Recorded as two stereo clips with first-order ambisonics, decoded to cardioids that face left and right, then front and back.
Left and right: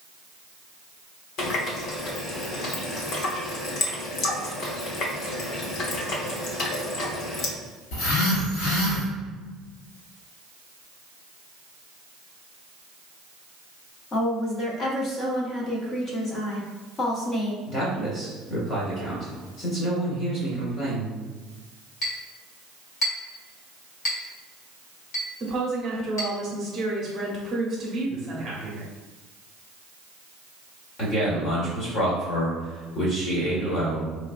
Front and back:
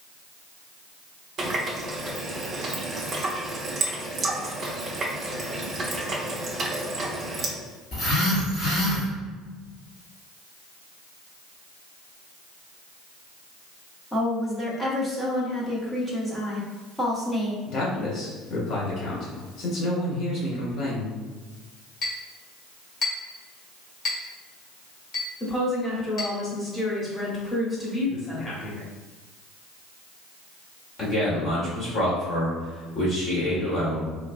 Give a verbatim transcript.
Oh, was there ever so unhappy a creature as I, false knave? Doubtless, replied the Count, since no one hears me complain. Supposing after all this mysterious rent proves to be this unhappy thing. Again lunch was brought for her, which she ate alone.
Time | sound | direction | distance
1.4 | a running tap | 125° left | 0.7 m
7.9 | a phone buzzing | 75° left | 2.0 m
14.1 | a woman speaking | 85° left | 0.8 m
17.7 | a man speaking | 35° left | 1.8 m
22.0 | a clink | 55° left | 1.6 m
25.4 | a woman speaking | 65° right | 1.0 m
31.0 | a man speaking | 50° left | 1.6 m